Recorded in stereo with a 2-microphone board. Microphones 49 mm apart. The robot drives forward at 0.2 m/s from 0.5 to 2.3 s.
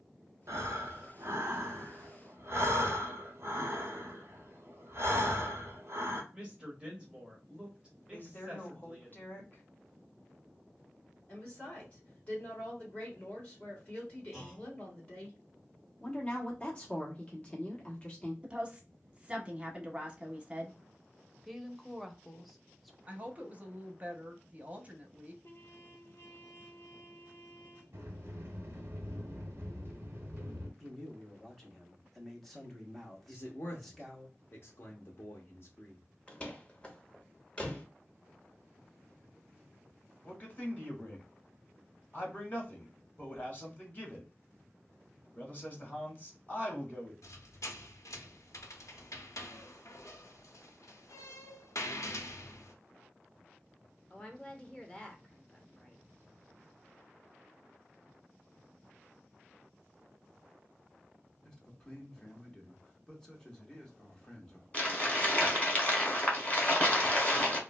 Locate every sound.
0.5 s breathing: 80° right, 0.8 m; by 6.2 s 55° right (ahead or behind), 0.9 m
6.3 s a woman speaking: 20° right (ahead or behind), 1.3 m
8.1 s a woman speaking: 35° left (ahead or behind), 1.0 m
11.3 s a woman speaking: 25° left (ahead or behind), 1.9 m
14.3 s a clunk: 5° left (ahead or behind), 1.7 m
16.0 s a woman speaking: 25° left (ahead or behind), 1.3 m
18.4 s a woman speaking: 25° right (ahead or behind), 0.7 m
21.4 s a woman speaking: centre (ahead or behind), 0.5 m
23.1 s a woman speaking: 30° right (ahead or behind), 0.7 m
25.4 s a trumpet: 50° left (ahead or behind), 2.0 m
27.9 s a sliding door: 50° right (ahead or behind), 1.0 m
30.8 s a man speaking: 5° left (ahead or behind), 1.0 m
33.3 s a man speaking: 45° left (ahead or behind), 0.8 m
36.3 s a door slam: 20° left (ahead or behind), 0.6 m
40.2 s a man speaking: 30° left (ahead or behind), 1.0 m
47.2 s a squeak: 90° left, 0.5 m
54.1 s a woman speaking: 15° left (ahead or behind), 0.6 m
61.4 s a man speaking: 10° left (ahead or behind), 1.0 m
64.7 s crumpling: 25° left (ahead or behind), 1.2 m